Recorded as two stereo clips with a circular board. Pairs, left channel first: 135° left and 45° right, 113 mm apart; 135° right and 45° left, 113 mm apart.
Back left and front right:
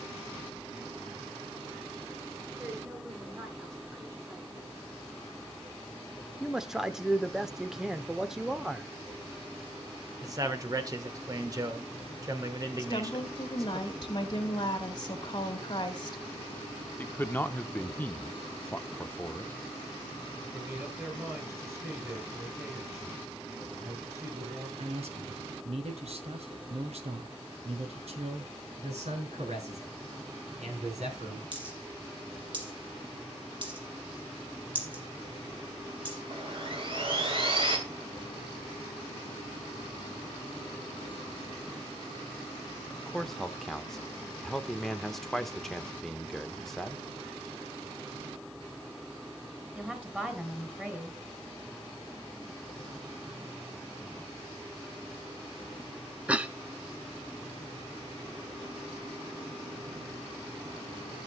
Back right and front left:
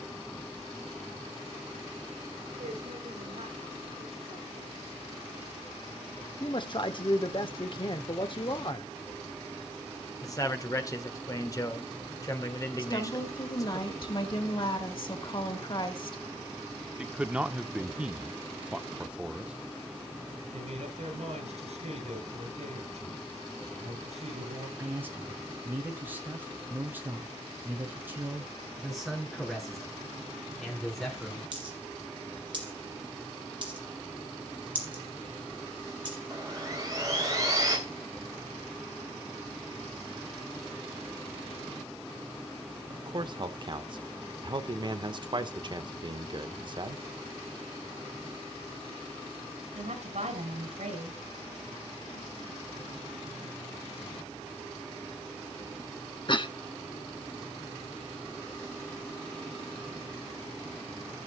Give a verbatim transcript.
You must try to do the best you can for what you are. The savage wretches, exclaimed Joe, trembling with indignation. Stumbling through the night to my dim lattice, so calling Christ. It could not have been he, thought Carthoris. They made up their minds to stay there for a day or two. I could see the warm. I ask you, neither to snuff nor stop, neither to chill. The sun caresses it, and the zephyr weeps. Of course health counts. A healthy man has twice the chance of being good, he said. You'll have to buy them, I'm afraid.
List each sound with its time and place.
2.6 s a woman speaking: 20° left, 6 m; by 4.7 s 15° left, 4 m
6.4 s a man speaking: 130° right, 0.9 m
10.2 s a man speaking: 90° right, 1.9 m
12.8 s a woman speaking: 175° right, 3 m
17.0 s a man speaking: 105° left, 0.8 m
20.5 s a man speaking: 25° left, 6 m
24.8 s a man speaking: 30° right, 2.5 m
28.8 s a man speaking: 45° right, 4.5 m
31.5 s a dropped coin: straight ahead, 5 m
36.3 s sawing: 10° right, 3 m
42.9 s a man speaking: 50° left, 1.0 m
49.8 s a woman speaking: 35° left, 3.5 m
56.3 s a cough: 120° right, 0.9 m